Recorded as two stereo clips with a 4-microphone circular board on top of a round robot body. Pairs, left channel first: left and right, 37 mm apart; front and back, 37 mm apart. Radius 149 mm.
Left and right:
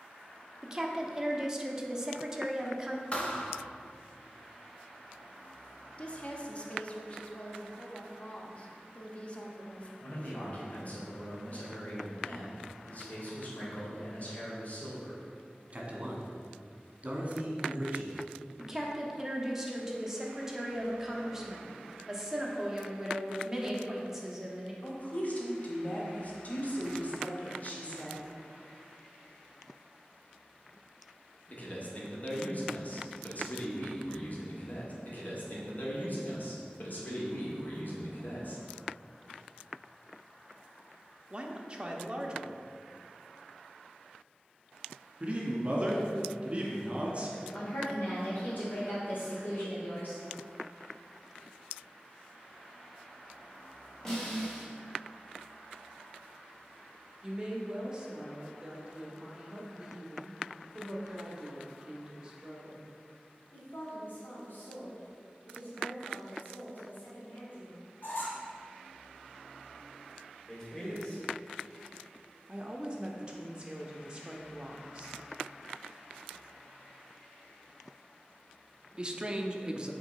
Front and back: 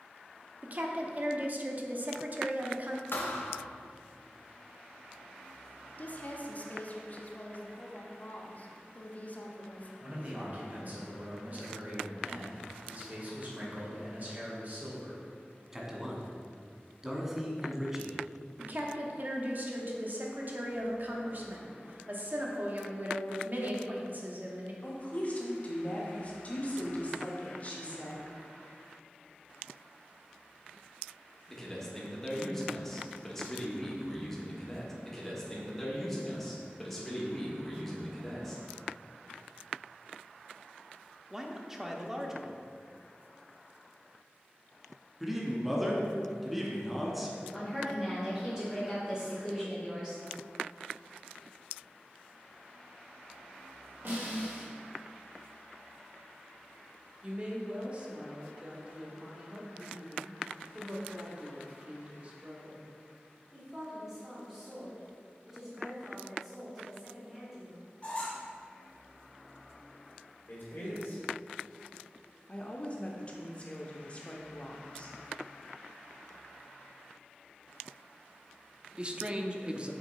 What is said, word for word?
The captain introduced her to the secretary of the company. This has some spacers as well as a whole lot of walls. What are these all for? One of the occupants of the room was a very young man. His face was wrinkled and his hair was silver. Captain one, Dorothy and Richard. The captain introduced her to the secretary of a congressman, a cynical young widow with many acquaintances in the neighborhood. Oh, please don't do that. He's too serious like it, she said. The cadets think that they're using us, but it's really we who are using the cadets. The cadets think that they're using us, but it's really we who are using the cadets. Why not try the large one? Good evening, Mother. Good evening, Hans. On her command, I came to break up this seclusion of yours. You may well smile down to the final conclusion. The work I did came to his brother. He fought with his father's sword, which his grandfather had sold to a second-hand dealer. It is. I always met the twin sailors with striking locks. A strange example.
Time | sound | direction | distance
0.6 | a woman speaking | 160° right | 1.0 m
3.1 | a thud | 30° left | 0.7 m
6.0 | a woman speaking | 40° left | 1.1 m
10.0 | a man speaking | 135° left | 2 m
15.7 | a man speaking | 110° right | 1.5 m
18.6 | a woman speaking | 165° right | 1.2 m
24.8 | a woman speaking | 50° left | 1.7 m
31.5 | a man speaking | 80° left | 1.7 m
35.0 | a man speaking | 85° left | 2.5 m
41.3 | a man speaking | 120° right | 0.9 m
45.2 | a man speaking | 95° right | 1.5 m
47.5 | a woman speaking | 105° left | 2 m
54.0 | a snare drum | 165° left | 2.5 m
57.2 | a woman speaking | 150° right | 1.5 m
63.5 | a woman speaking | 100° left | 1.9 m
68.0 | a squeak | 60° left | 1.4 m
70.5 | a man speaking | 20° left | 2 m
72.5 | a woman speaking | 35° right | 0.8 m
79.0 | a man speaking | 135° right | 0.8 m